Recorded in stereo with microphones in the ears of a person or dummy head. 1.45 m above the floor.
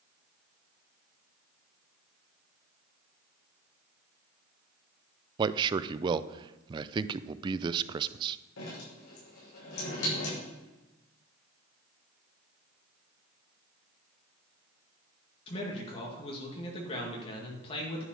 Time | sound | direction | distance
5.4 | a man speaking | 25° right (ahead or behind) | 0.5 m
8.6 | dripping | 70° left (ahead or behind) | 6 m
15.5 | a man speaking | 35° left (ahead or behind) | 2 m